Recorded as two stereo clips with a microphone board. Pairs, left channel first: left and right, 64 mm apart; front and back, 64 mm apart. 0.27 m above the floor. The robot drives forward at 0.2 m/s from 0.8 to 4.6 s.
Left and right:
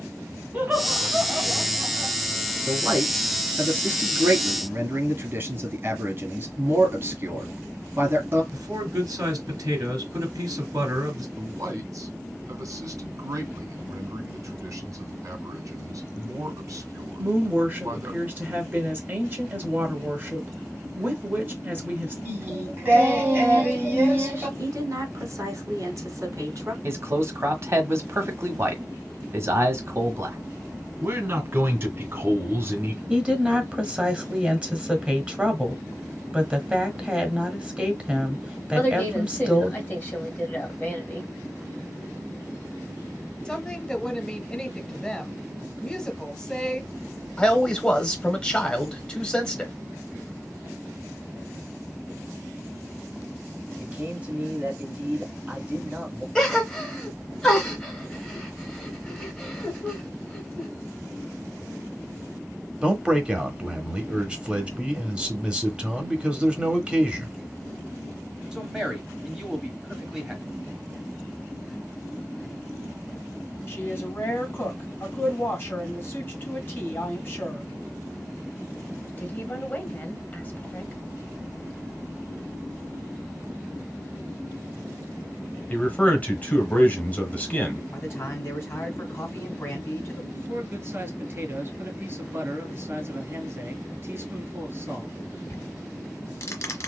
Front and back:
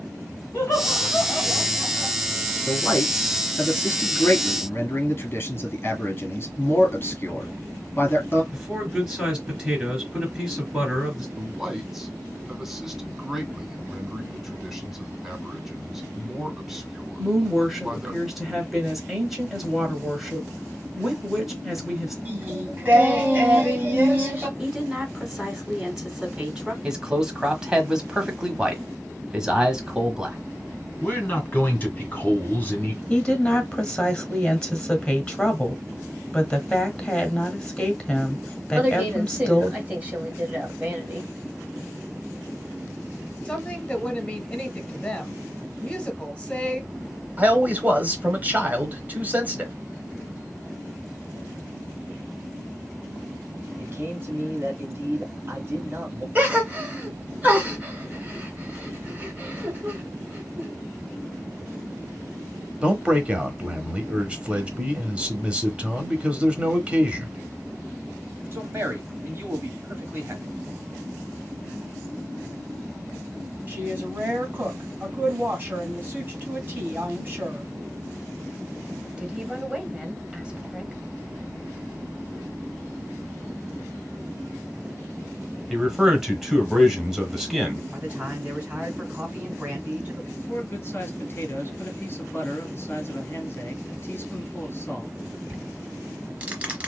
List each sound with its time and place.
0.5 s laughter: 35° right, 2 m; by 2.1 s 45° right, 2 m
2.7 s a man speaking: 40° right, 2 m; by 8.4 s 50° right, 1.9 m
8.5 s a man speaking: 100° right, 2.5 m
11.4 s a man speaking: 100° right, 3 m
17.2 s a woman speaking: 95° right, 1.6 m
22.2 s singing: 130° right, 2 m
24.6 s a woman speaking: 100° right, 2.5 m
26.8 s a man speaking: 105° right, 1.3 m
31.0 s a man speaking: 55° right, 2 m
33.1 s a woman speaking: 50° right, 1.3 m
38.8 s a woman speaking: 135° left, 1.8 m
43.5 s a woman speaking: 30° left, 0.9 m
47.4 s a man speaking: 155° left, 1.2 m
53.8 s a man speaking: 150° right, 1.4 m
56.4 s a gasp: 160° left, 1.4 m
62.8 s a man speaking: 140° right, 1.1 m
68.5 s a man speaking: 165° right, 1.7 m
73.7 s a woman speaking: 135° left, 2 m
79.2 s a woman speaking: 125° left, 1.4 m
85.7 s a man speaking: 105° left, 1.3 m
87.9 s a man speaking: 125° left, 1.9 m
90.3 s a man speaking: 50° right, 1.8 m
95.5 s ticking: 115° left, 1.1 m